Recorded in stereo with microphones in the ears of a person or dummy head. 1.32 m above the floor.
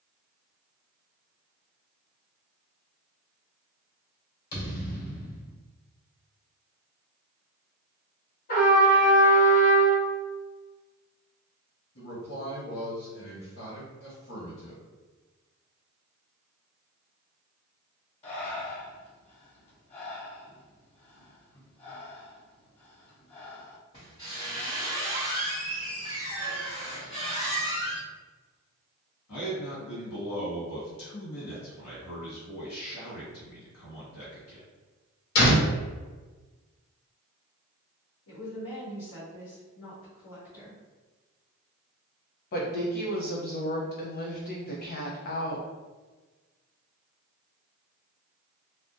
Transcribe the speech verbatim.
The reply was an emphatic affirmative. I had not been below above two minutes when I heard his voice shouting to me to come on deck again. It was the man who said this, not the collector. But Dickie was absorbed in lifting the cat out.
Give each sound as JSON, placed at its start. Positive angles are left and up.
{"t": 4.5, "sound": "a thud", "side_deg": 50, "distance_m": 2.0}
{"t": 8.5, "sound": "a trumpet", "side_deg": 40, "distance_m": 1.1}
{"t": 11.9, "sound": "a man speaking", "side_deg": 60, "distance_m": 1.2}
{"t": 18.2, "sound": "breathing", "side_deg": 30, "distance_m": 1.2}
{"t": 23.9, "sound": "a squeak", "side_deg": 20, "distance_m": 1.1}
{"t": 29.3, "sound": "a man speaking", "side_deg": 85, "distance_m": 1.7}
{"t": 35.4, "sound": "a door slam", "side_deg": 60, "distance_m": 1.9}
{"t": 38.3, "sound": "a woman speaking", "side_deg": 80, "distance_m": 1.3}
{"t": 42.5, "sound": "a woman speaking", "side_deg": 50, "distance_m": 0.7}